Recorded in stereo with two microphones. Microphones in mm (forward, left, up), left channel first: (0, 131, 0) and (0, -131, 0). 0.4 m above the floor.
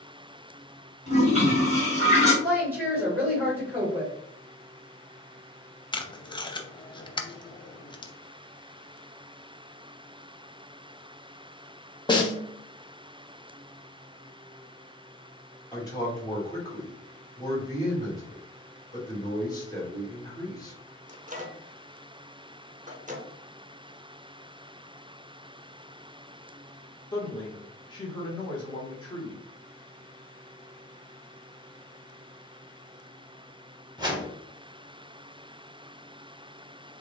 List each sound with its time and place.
1.1 s a toilet flushing: 25° left (ahead or behind), 1.9 m
2.4 s a woman speaking: 10° right (ahead or behind), 1.4 m
5.9 s tape being pulled: 20° left (ahead or behind), 0.5 m
12.1 s a snare drum: 20° left (ahead or behind), 0.8 m
15.7 s a man speaking: 15° left (ahead or behind), 2.5 m
21.1 s a microwave: 30° right (ahead or behind), 0.8 m
27.1 s a man speaking: 20° left (ahead or behind), 1.2 m
34.0 s a whoosh: 20° right (ahead or behind), 0.9 m